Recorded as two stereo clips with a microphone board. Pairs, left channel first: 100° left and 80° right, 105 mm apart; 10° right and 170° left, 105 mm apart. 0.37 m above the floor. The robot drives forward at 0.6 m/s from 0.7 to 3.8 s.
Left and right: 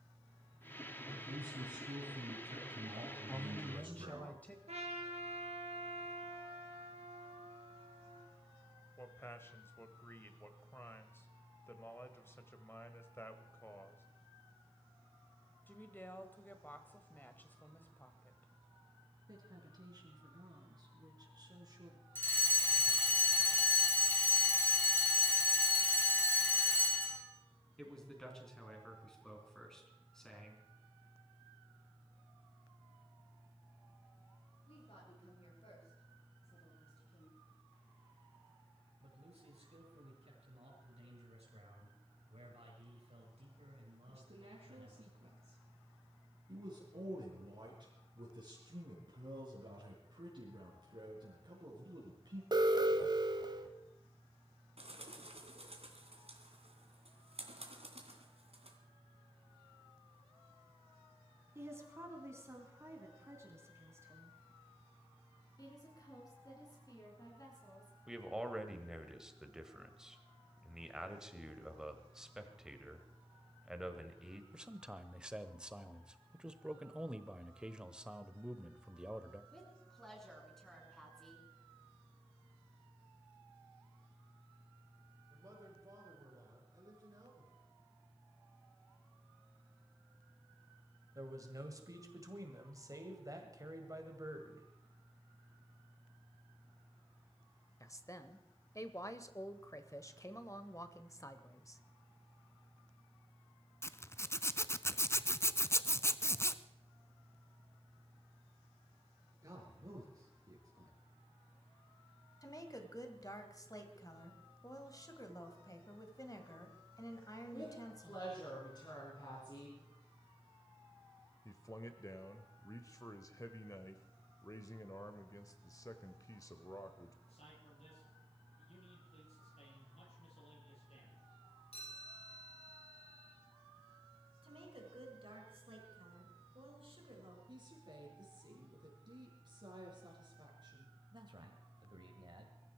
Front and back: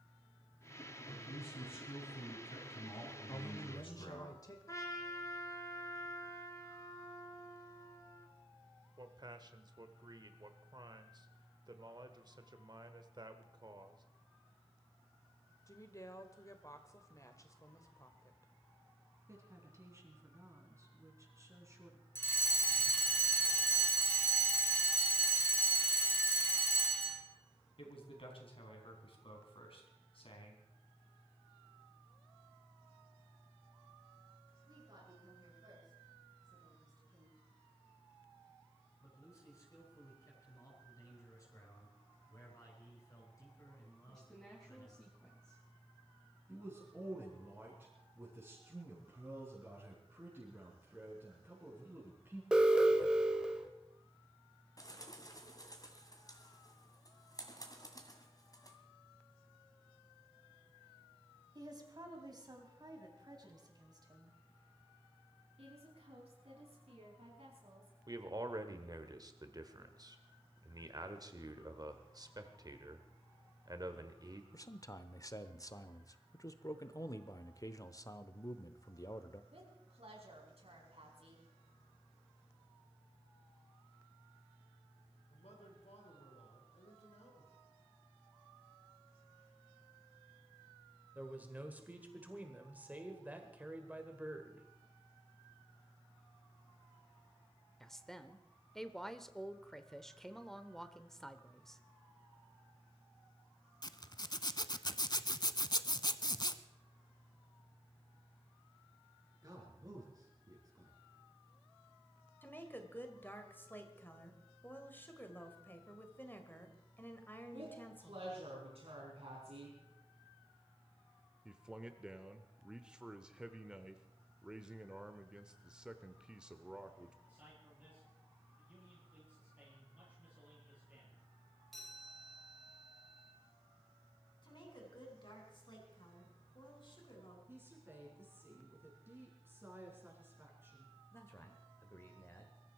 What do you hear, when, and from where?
1.1 s a man speaking: 30° right, 6 m; by 4.3 s 45° right, 4.5 m
3.3 s a man speaking: 25° left, 1.8 m; by 4.6 s 30° left, 1.6 m
4.7 s a trumpet: 70° right, 2 m
9.0 s a man speaking: 155° left, 1.3 m
15.7 s a woman speaking: 35° left, 1.6 m
19.3 s a woman speaking: 130° right, 3.5 m
22.1 s a fire alarm: 40° left, 3 m
27.8 s a man speaking: 15° left, 3.5 m
34.7 s a woman speaking: 120° left, 7 m
39.0 s a man speaking: 70° right, 5 m
44.1 s a woman speaking: 95° right, 4 m
46.5 s a man speaking: 120° right, 4.5 m
52.5 s an alarm: 110° right, 1.4 m
54.8 s a bird: 65° right, 2 m
61.5 s a woman speaking: 140° right, 3 m
65.6 s a woman speaking: 150° left, 4.5 m
68.1 s a man speaking: 160° right, 1.6 m
74.5 s a man speaking: 5° right, 0.9 m
79.5 s a woman speaking: 175° right, 4.5 m
85.3 s a man speaking: 25° right, 5 m
91.2 s a man speaking: 120° right, 1.8 m
97.8 s a woman speaking: 70° left, 1.0 m
103.8 s a zipper: 35° left, 0.6 m
109.4 s a man speaking: 135° right, 4.5 m
112.4 s a woman speaking: 55° left, 1.9 m
117.5 s a woman speaking: 150° left, 5 m
121.5 s a man speaking: 95° left, 1.0 m
127.2 s a man speaking: 95° left, 8.5 m
131.7 s a chime: 75° left, 10 m
134.4 s a woman speaking: 50° right, 4.5 m
137.5 s a woman speaking: 120° right, 5 m
141.1 s a man speaking: 70° right, 1.7 m